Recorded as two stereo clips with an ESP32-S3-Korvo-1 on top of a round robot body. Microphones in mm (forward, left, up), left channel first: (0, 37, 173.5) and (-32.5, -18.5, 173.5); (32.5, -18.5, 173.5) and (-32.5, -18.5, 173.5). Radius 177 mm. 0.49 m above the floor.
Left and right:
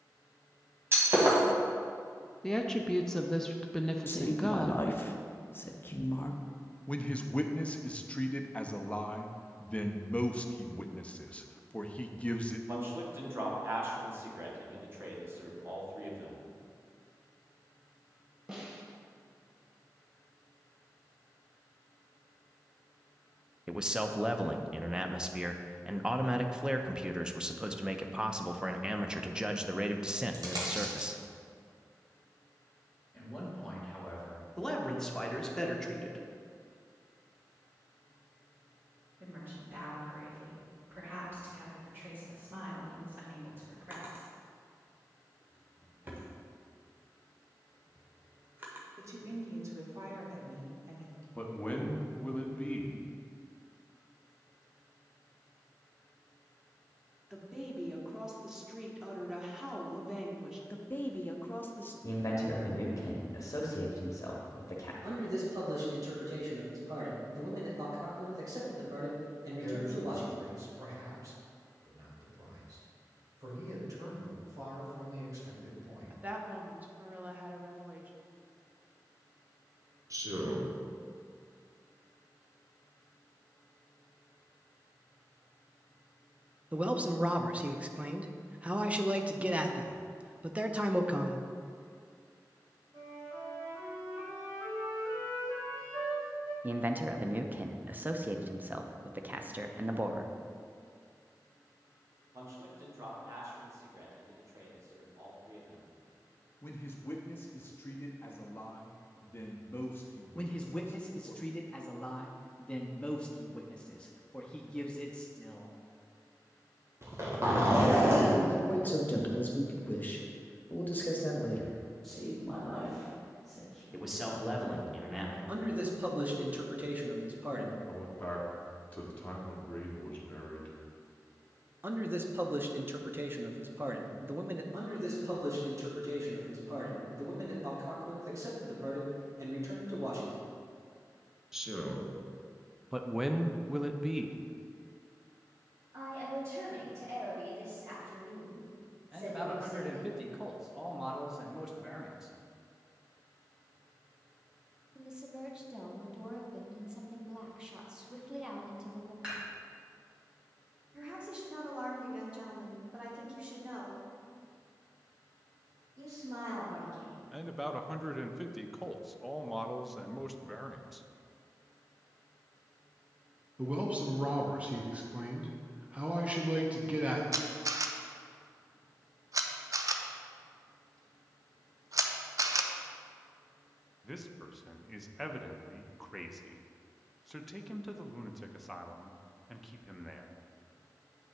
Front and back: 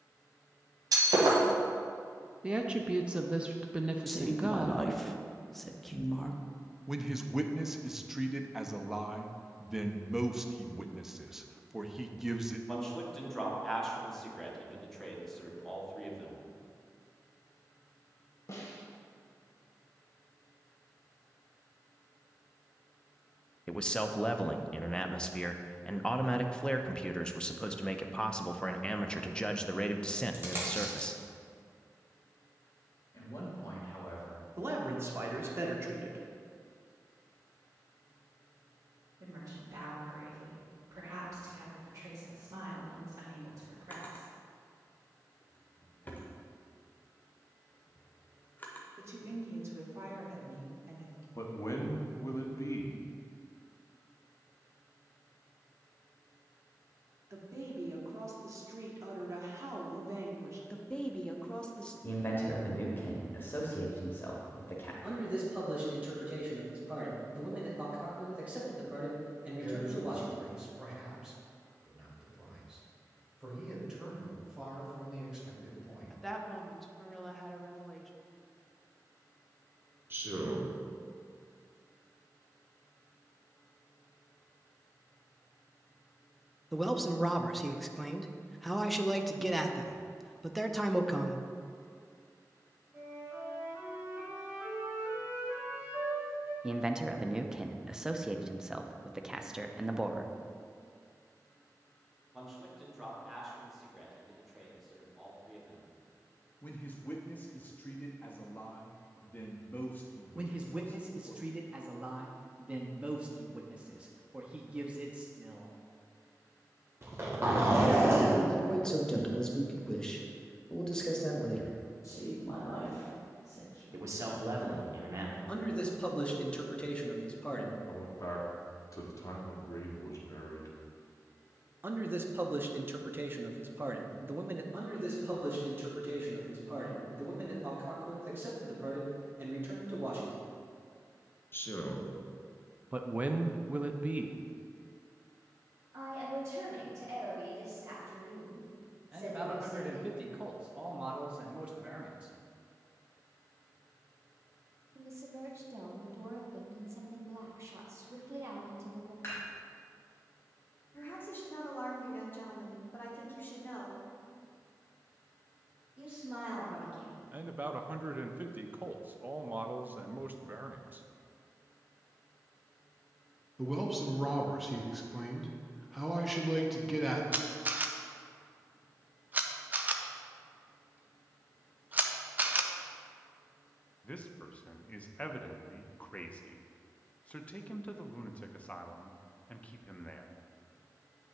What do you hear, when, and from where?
0.9 s breaking glass: 170° right, 1.3 m
2.4 s a woman speaking: 130° left, 0.7 m
4.1 s a woman speaking: 85° left, 0.9 m
6.9 s a man speaking: 105° left, 0.8 m
12.7 s a man speaking: 85° right, 1.6 m
18.5 s a snare drum: 40° right, 1.0 m
23.7 s a man speaking: 60° right, 0.7 m
30.3 s a dropped coin: 125° right, 1.4 m
33.1 s a man speaking: 20° right, 2 m
34.6 s a man speaking: 140° left, 1.2 m
39.2 s a woman speaking: 165° right, 2 m
43.9 s a drawer: 65° right, 0.9 m
49.0 s a woman speaking: 145° right, 1.9 m
51.4 s a man speaking: 5° right, 1.0 m
57.3 s a woman speaking: 160° left, 1.5 m
60.7 s a woman speaking: 60° left, 0.9 m
62.0 s a man speaking: 35° left, 1.2 m
65.0 s a man speaking: 115° right, 2.5 m
69.6 s a man speaking: 105° right, 2.5 m
76.1 s a woman speaking: 85° right, 1.1 m
80.1 s a man speaking: 130° right, 1.3 m
86.7 s a man speaking: 90° right, 0.7 m
92.9 s a flute: 125° right, 2 m
96.6 s a man speaking: 110° right, 0.7 m
102.3 s a man speaking: 95° right, 1.8 m
106.6 s a man speaking: 40° left, 0.9 m
110.3 s a man speaking: 120° left, 0.9 m
117.0 s a zipper: 145° right, 1.6 m
118.5 s a man speaking: 65° left, 1.5 m
122.0 s a woman speaking: 30° right, 2.5 m
123.9 s a man speaking: 155° left, 1.5 m
125.5 s a man speaking: 65° right, 1.2 m
127.9 s a man speaking: 5° right, 1.5 m
131.8 s a man speaking: 150° right, 0.9 m
134.7 s a man speaking: 135° right, 2 m
141.5 s a man speaking: 40° right, 1.0 m
142.9 s a man speaking: 165° left, 0.7 m
145.9 s a woman speaking: 150° right, 2 m
149.1 s a man speaking: 170° left, 1.1 m
154.9 s a woman speaking: 165° left, 1.6 m
159.2 s dishes clattering: 50° right, 2.5 m
160.9 s a woman speaking: 50° right, 1.7 m
166.0 s a woman speaking: 115° right, 2.5 m
167.3 s a man speaking: 150° left, 0.7 m
173.6 s a man speaking: 95° right, 0.9 m
177.3 s a camera shutter: 120° right, 0.7 m
184.0 s a man speaking: 30° right, 0.7 m